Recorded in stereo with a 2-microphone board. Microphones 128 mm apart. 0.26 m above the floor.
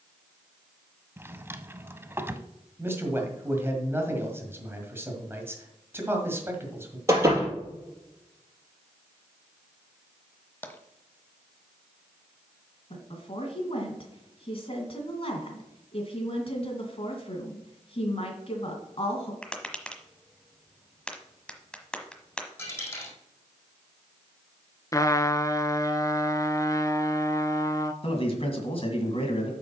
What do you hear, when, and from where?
1.2 s a drawer: 20° right (ahead or behind), 0.5 m
2.8 s a man speaking: 20° right (ahead or behind), 1.9 m
7.1 s a door slam: 20° right (ahead or behind), 4 m
10.6 s tapping: 15° left (ahead or behind), 0.9 m
12.9 s a woman speaking: 45° left (ahead or behind), 2 m
19.4 s tapping: 5° left (ahead or behind), 1.2 m
22.6 s a dropped coin: 20° left (ahead or behind), 4.5 m
24.9 s a trumpet: 25° left (ahead or behind), 0.5 m
28.0 s a man speaking: 45° left (ahead or behind), 1.9 m